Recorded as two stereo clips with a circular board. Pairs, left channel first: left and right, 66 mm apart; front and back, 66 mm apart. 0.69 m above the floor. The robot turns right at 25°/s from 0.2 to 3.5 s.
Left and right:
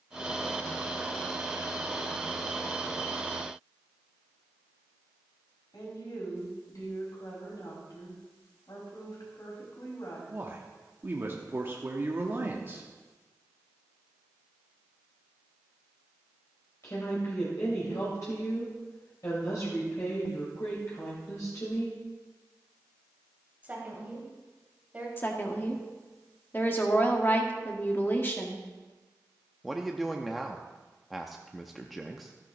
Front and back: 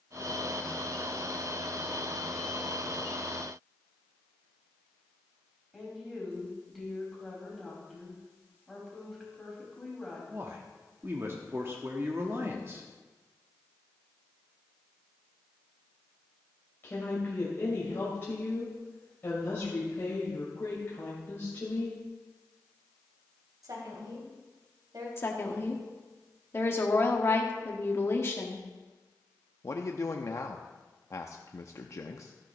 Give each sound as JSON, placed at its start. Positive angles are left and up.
{"t": 5.7, "sound": "a woman speaking", "azimuth_deg": 85, "distance_m": 5.0}
{"t": 10.3, "sound": "a man speaking", "azimuth_deg": -140, "distance_m": 1.0}
{"t": 16.8, "sound": "a woman speaking", "azimuth_deg": 55, "distance_m": 3.0}
{"t": 23.6, "sound": "a woman speaking", "azimuth_deg": -155, "distance_m": 3.0}
{"t": 25.2, "sound": "a woman speaking", "azimuth_deg": 40, "distance_m": 1.5}
{"t": 29.6, "sound": "a man speaking", "azimuth_deg": 0, "distance_m": 0.6}